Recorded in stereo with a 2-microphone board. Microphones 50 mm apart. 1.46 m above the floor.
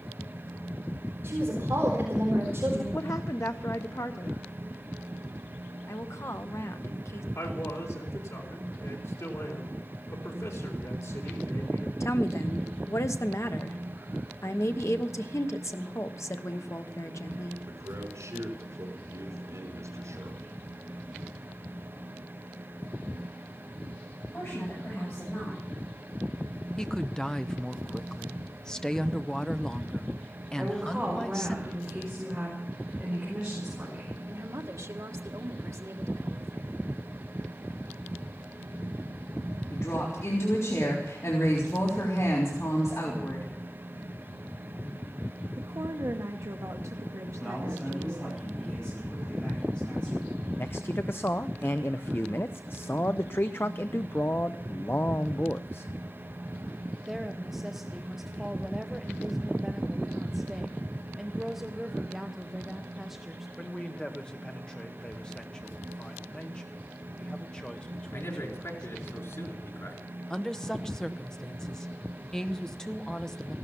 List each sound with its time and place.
1.2 s a woman speaking: 45° right (ahead or behind), 4.5 m
2.9 s a woman speaking: 70° left (ahead or behind), 0.7 m
5.9 s a woman speaking: 70° left (ahead or behind), 1.0 m
7.3 s a man speaking: 85° left, 4 m
12.0 s a woman speaking: 75° left (ahead or behind), 1.1 m
17.7 s a man speaking: 80° right, 5 m
24.2 s a woman speaking: 40° left (ahead or behind), 8.5 m
26.8 s a woman speaking: 15° left (ahead or behind), 0.7 m
30.6 s a woman speaking: 15° right (ahead or behind), 5.5 m
34.3 s a woman speaking: 75° right (ahead or behind), 1.7 m
39.7 s a woman speaking: 75° left (ahead or behind), 3.5 m
45.6 s a woman speaking: 75° right (ahead or behind), 1.0 m
47.4 s a man speaking: 20° left (ahead or behind), 10 m
50.6 s a man speaking: 50° left (ahead or behind), 0.5 m
57.1 s a woman speaking: 5° right (ahead or behind), 0.9 m
63.6 s a man speaking: 20° left (ahead or behind), 1.6 m
68.1 s a man speaking: 65° left (ahead or behind), 4 m
70.3 s a woman speaking: 15° left (ahead or behind), 0.9 m